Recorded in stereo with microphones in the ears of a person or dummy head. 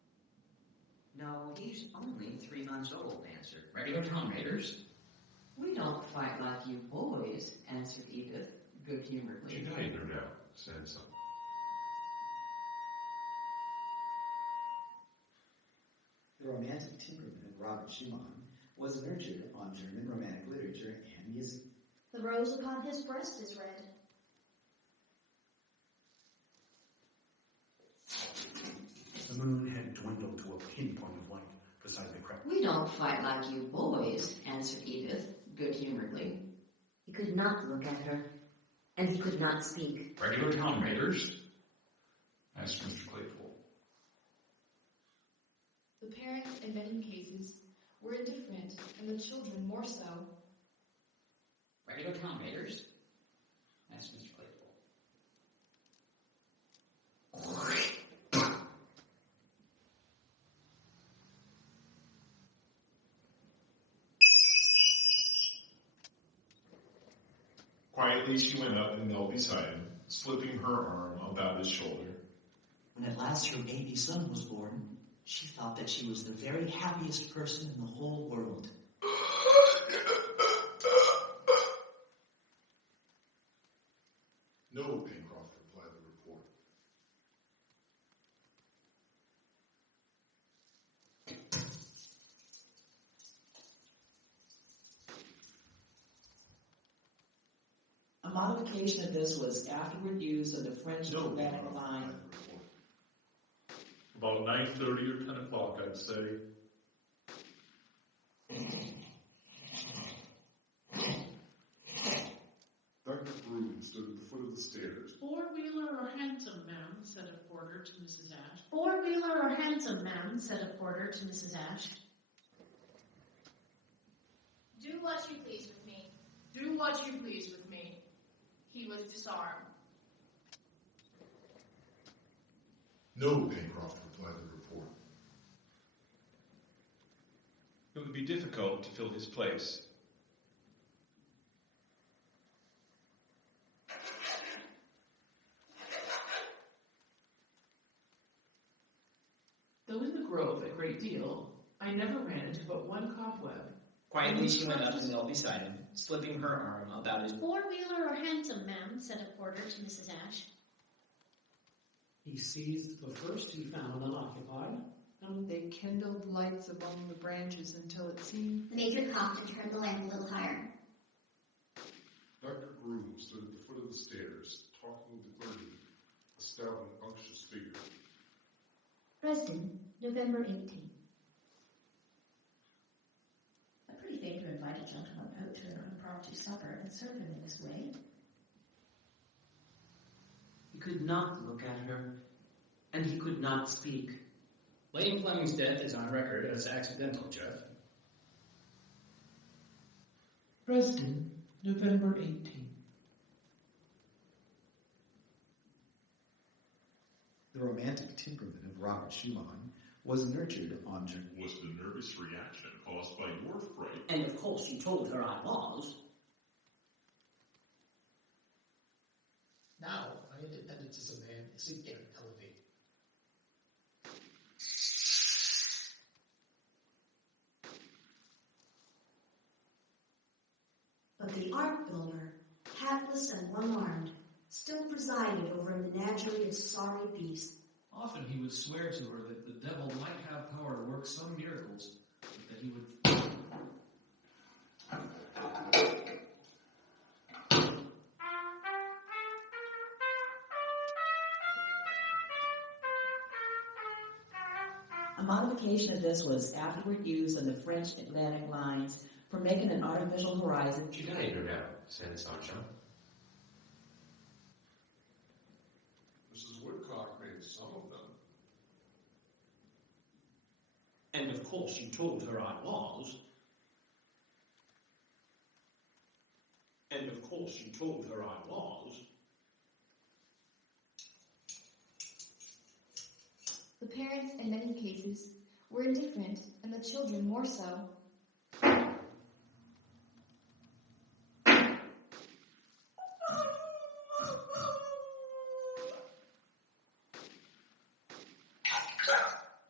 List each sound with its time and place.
1.1 s a man speaking: 50° left (ahead or behind), 0.7 m
3.7 s a man speaking: 60° left (ahead or behind), 1.6 m
5.6 s a woman speaking: 50° left (ahead or behind), 1.4 m
9.5 s a man speaking: 45° left (ahead or behind), 0.7 m
11.1 s a flute: 50° right (ahead or behind), 0.9 m
16.4 s a man speaking: 75° left (ahead or behind), 1.3 m
22.1 s a woman speaking: 15° right (ahead or behind), 0.7 m
27.8 s tape being pulled: 30° right (ahead or behind), 1.1 m
29.3 s a man speaking: 10° left (ahead or behind), 0.7 m
32.4 s a woman speaking: 50° left (ahead or behind), 1.3 m
37.1 s a woman speaking: 40° right (ahead or behind), 0.9 m
40.2 s a man speaking: 45° left (ahead or behind), 1.5 m
46.0 s a woman speaking: 60° left (ahead or behind), 1.2 m
51.9 s a man speaking: 25° right (ahead or behind), 1.0 m
57.3 s throat clearing: 10° left (ahead or behind), 0.9 m
64.2 s a chime: 5° left (ahead or behind), 1.1 m
67.9 s a man speaking: 55° left (ahead or behind), 1.6 m
73.0 s a man speaking: 60° left (ahead or behind), 1.0 m
79.0 s breathing: 50° left (ahead or behind), 0.6 m
84.7 s a man speaking: 25° right (ahead or behind), 1.2 m
91.3 s a crack: 20° right (ahead or behind), 1.3 m
98.2 s a woman speaking: 35° right (ahead or behind), 1.1 m
101.1 s a man speaking: 30° right (ahead or behind), 0.6 m
104.1 s a man speaking: 65° left (ahead or behind), 1.0 m
108.5 s a zipper: 15° left (ahead or behind), 0.5 m
113.0 s a man speaking: 15° right (ahead or behind), 0.8 m
115.2 s a woman speaking: 25° left (ahead or behind), 0.6 m
118.7 s a woman speaking: 55° left (ahead or behind), 1.5 m
124.7 s a woman speaking: 55° left (ahead or behind), 1.2 m
126.5 s a woman speaking: 65° left (ahead or behind), 0.9 m
133.2 s a man speaking: 65° right (ahead or behind), 1.0 m
137.9 s a man speaking: 5° right (ahead or behind), 0.6 m
143.9 s a zipper: 40° left (ahead or behind), 1.4 m
149.9 s a woman speaking: 15° right (ahead or behind), 0.9 m
154.1 s a man speaking: 70° right (ahead or behind), 0.7 m
157.4 s a woman speaking: 35° left (ahead or behind), 0.5 m
162.2 s a man speaking: 45° left (ahead or behind), 0.8 m
165.5 s a woman speaking: 85° left, 0.5 m
168.7 s a woman speaking: 75° left (ahead or behind), 1.3 m
172.4 s a man speaking: 55° left (ahead or behind), 1.7 m
179.2 s a woman speaking: 75° right (ahead or behind), 0.9 m
183.9 s a woman speaking: 60° left (ahead or behind), 1.6 m
190.7 s a woman speaking: 55° left (ahead or behind), 1.1 m
194.9 s a man speaking: 50° right (ahead or behind), 0.6 m
200.7 s a woman speaking: 30° left (ahead or behind), 0.8 m
207.5 s a man speaking: 85° left, 0.5 m
211.3 s a man speaking: 45° left (ahead or behind), 1.4 m
214.1 s a man speaking: 70° right (ahead or behind), 0.8 m
219.8 s a man speaking: 45° left (ahead or behind), 1.5 m
224.6 s a hiss: 55° right (ahead or behind), 0.6 m
231.2 s a woman speaking: 75° left (ahead or behind), 1.2 m
237.9 s a man speaking: 45° left (ahead or behind), 1.4 m
243.0 s a rattle: 25° left (ahead or behind), 0.7 m
248.2 s a trumpet: 70° left (ahead or behind), 0.8 m
255.2 s a woman speaking: 80° left, 0.5 m
260.9 s a man speaking: 20° right (ahead or behind), 1.2 m
266.3 s a man speaking: 60° left (ahead or behind), 1.2 m
271.1 s a man speaking: 45° right (ahead or behind), 0.5 m
276.9 s a man speaking: 55° left (ahead or behind), 0.9 m
281.0 s keys jangling: 55° left (ahead or behind), 1.2 m
283.8 s a woman speaking: 25° left (ahead or behind), 0.5 m
288.6 s hammering: 15° right (ahead or behind), 1.0 m
293.0 s crying: 10° left (ahead or behind), 0.9 m
298.6 s dripping: 35° left (ahead or behind), 0.8 m